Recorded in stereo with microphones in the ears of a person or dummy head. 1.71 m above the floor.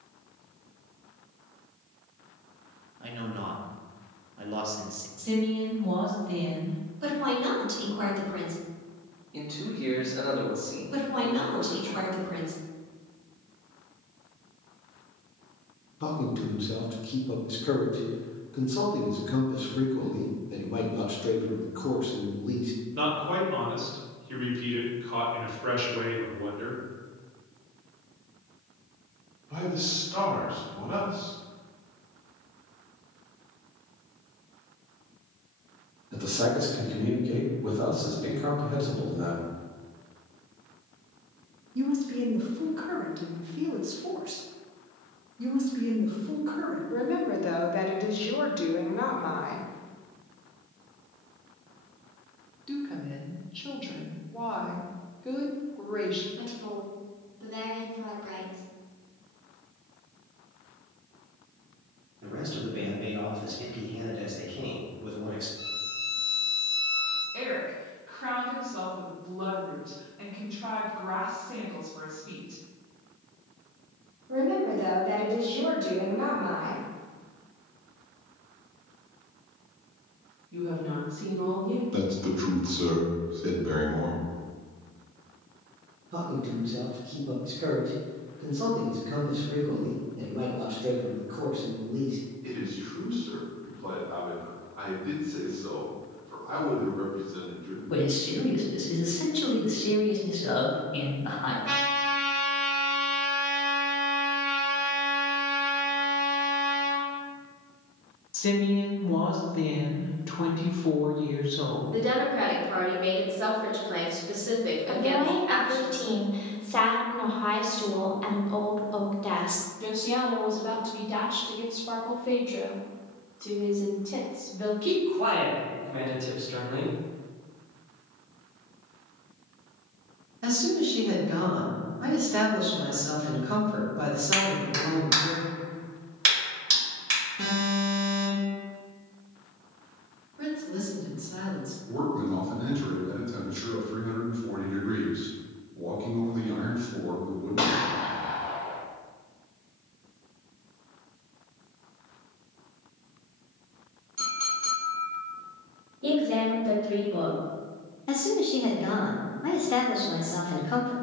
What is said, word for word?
Simeon was then. Talking to himself to keep up his courage, consulting his compass frequently that he might not stray from the course in the least. Not quite honest, he repeated, caught in a fresh wave of wonder. By the stars, and what else? That the psychics can communicate with us is incomprehensible to them. That's the truth, sir, said Barrymore. Talking to himself to keep up his courage, consulting his compass frequently that he might not stray from the course in the least. It is true, sir, replied Avenant. I did say so, for I would have represented truth. But its seriousness is essentially the seriousness of In the Heights. Simeon was then twenty-four years old. The Democratic Party made its suffrage plan specific A against boy of actions. fifteen sat on a high stool at an old oak desk. Josiana was about to be dashed to give Sparkle Phaedra, to his intense vil- Keep quiet, commanded Tip sternly. As soon as she had gone, I established myself in comfort by the side of a glowing grate. Fritz listened in silence. Workmen often enter it at a temperature of three hundred forty degrees, walking over the iron floor of the wooden. He examined the three books. As soon as she had gone, I established myself in comfort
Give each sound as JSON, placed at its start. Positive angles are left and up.
{"t": 3.0, "sound": "a man speaking", "side_deg": -40, "distance_m": 0.6}
{"t": 5.2, "sound": "a woman speaking", "side_deg": -50, "distance_m": 1.3}
{"t": 7.0, "sound": "a woman speaking", "side_deg": -80, "distance_m": 1.5}
{"t": 9.3, "sound": "a man speaking", "side_deg": -40, "distance_m": 1.2}
{"t": 10.9, "sound": "a woman speaking", "side_deg": -60, "distance_m": 1.3}
{"t": 16.0, "sound": "a man speaking", "side_deg": 35, "distance_m": 0.6}
{"t": 22.9, "sound": "a man speaking", "side_deg": -75, "distance_m": 1.3}
{"t": 29.5, "sound": "a man speaking", "side_deg": -15, "distance_m": 0.9}
{"t": 36.1, "sound": "a man speaking", "side_deg": -55, "distance_m": 1.4}
{"t": 41.8, "sound": "a woman speaking", "side_deg": -75, "distance_m": 0.7}
{"t": 45.4, "sound": "a woman speaking", "side_deg": -55, "distance_m": 1.1}
{"t": 46.9, "sound": "a woman speaking", "side_deg": 65, "distance_m": 0.6}
{"t": 52.7, "sound": "a woman speaking", "side_deg": 5, "distance_m": 0.8}
{"t": 56.4, "sound": "a woman speaking", "side_deg": -75, "distance_m": 1.8}
{"t": 62.2, "sound": "a man speaking", "side_deg": -45, "distance_m": 0.7}
{"t": 65.6, "sound": "a violin", "side_deg": -30, "distance_m": 0.8}
{"t": 67.3, "sound": "a woman speaking", "side_deg": -45, "distance_m": 0.6}
{"t": 74.3, "sound": "a woman speaking", "side_deg": -70, "distance_m": 1.4}
{"t": 80.5, "sound": "a woman speaking", "side_deg": -55, "distance_m": 1.6}
{"t": 81.9, "sound": "a man speaking", "side_deg": -80, "distance_m": 1.0}
{"t": 86.1, "sound": "a man speaking", "side_deg": -50, "distance_m": 0.7}
{"t": 92.4, "sound": "a man speaking", "side_deg": -70, "distance_m": 1.8}
{"t": 97.9, "sound": "a man speaking", "side_deg": 40, "distance_m": 0.7}
{"t": 101.7, "sound": "a trumpet", "side_deg": -65, "distance_m": 1.3}
{"t": 108.3, "sound": "a woman speaking", "side_deg": 70, "distance_m": 0.6}
{"t": 111.9, "sound": "a woman speaking", "side_deg": -60, "distance_m": 0.9}
{"t": 114.9, "sound": "a woman speaking", "side_deg": 10, "distance_m": 0.8}
{"t": 119.8, "sound": "a woman speaking", "side_deg": 20, "distance_m": 0.6}
{"t": 124.8, "sound": "a man speaking", "side_deg": -60, "distance_m": 1.9}
{"t": 130.4, "sound": "a woman speaking", "side_deg": -65, "distance_m": 0.9}
{"t": 134.3, "sound": "a clap", "side_deg": -75, "distance_m": 1.6}
{"t": 137.4, "sound": "an alarm", "side_deg": -60, "distance_m": 1.6}
{"t": 140.4, "sound": "a woman speaking", "side_deg": -80, "distance_m": 1.6}
{"t": 141.9, "sound": "a man speaking", "side_deg": -90, "distance_m": 1.9}
{"t": 147.6, "sound": "a gunshot", "side_deg": 40, "distance_m": 0.7}
{"t": 154.2, "sound": "a clink", "side_deg": -50, "distance_m": 0.8}
{"t": 156.0, "sound": "a woman speaking", "side_deg": -60, "distance_m": 1.2}
{"t": 158.1, "sound": "a woman speaking", "side_deg": 25, "distance_m": 0.5}